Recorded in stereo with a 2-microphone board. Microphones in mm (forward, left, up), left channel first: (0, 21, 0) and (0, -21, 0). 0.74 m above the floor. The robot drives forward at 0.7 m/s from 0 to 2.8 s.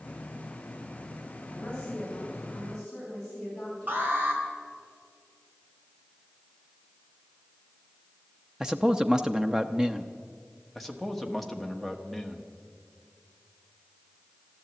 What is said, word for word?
I must see a doctor. I must certainly see a doctor. I suppose it must have been about noon. I suppose it must have been about noon.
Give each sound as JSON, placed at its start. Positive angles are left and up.
{"t": 1.5, "sound": "a woman speaking", "side_deg": 20, "distance_m": 5.5}
{"t": 3.9, "sound": "an alarm", "side_deg": -50, "distance_m": 3.5}
{"t": 8.6, "sound": "a man speaking", "side_deg": -15, "distance_m": 0.6}
{"t": 10.8, "sound": "a man speaking", "side_deg": 0, "distance_m": 1.4}